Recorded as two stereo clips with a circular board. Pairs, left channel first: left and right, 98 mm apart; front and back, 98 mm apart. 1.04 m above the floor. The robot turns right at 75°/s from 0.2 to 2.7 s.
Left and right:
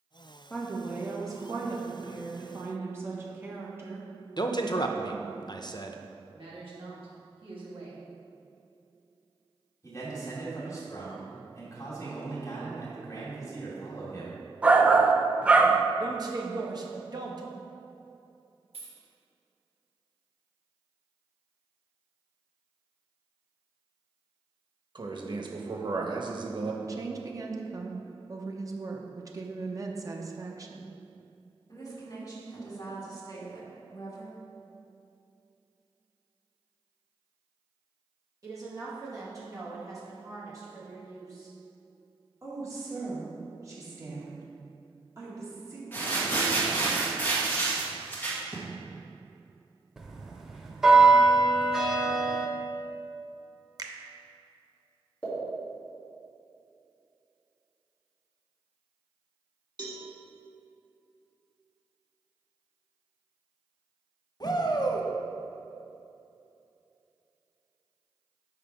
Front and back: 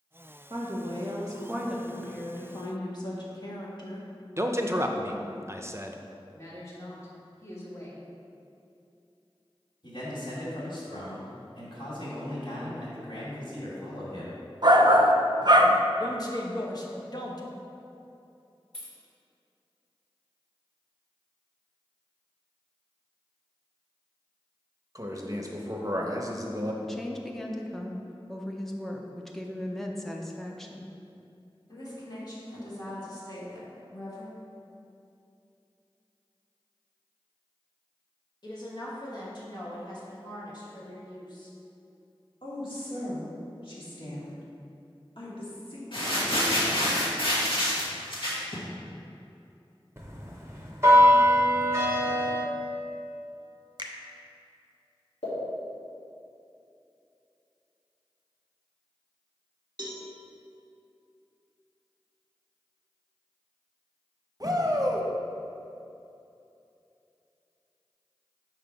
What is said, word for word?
By the way, I was quite unprepared to find him such a character. Don't interrupt me, I said. He then descended from his throne, and causing only Ganem and the Grand Vizier to follow him. Don't say yours, don't! Chorus danced before her eyes as Isabella. Change began to come over his work, which gave him immense satisfaction. In this connection, I desire to state that, Reverend, it is enough for them to know it has been harnessed for their use. Oh, sir, she stammered. I beseech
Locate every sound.
0.5 s a woman speaking: 165° left, 1.2 m; by 4.1 s 30° right, 1.2 m
4.4 s a man speaking: 120° left, 0.5 m
6.3 s a woman speaking: 60° right, 1.7 m
9.8 s a man speaking: 30° left, 2 m
14.6 s a shout: 165° right, 0.5 m
16.0 s a man speaking: 45° right, 0.9 m
18.7 s keys jangling: 85° right, 1.4 m
24.9 s a man speaking: 130° right, 0.8 m
26.8 s a woman speaking: 85° right, 0.6 m
31.7 s a woman speaking: 40° left, 1.8 m
38.4 s a woman speaking: 40° right, 1.7 m
42.4 s a woman speaking: 35° right, 1.8 m
45.9 s crumpling: 20° left, 1.5 m
50.0 s a bell: 170° right, 0.8 m
53.8 s a finger snap: 140° right, 0.6 m
55.2 s a pop: 10° left, 2.5 m
59.8 s a cowbell: 130° right, 1.1 m
64.4 s a shout: 130° left, 0.7 m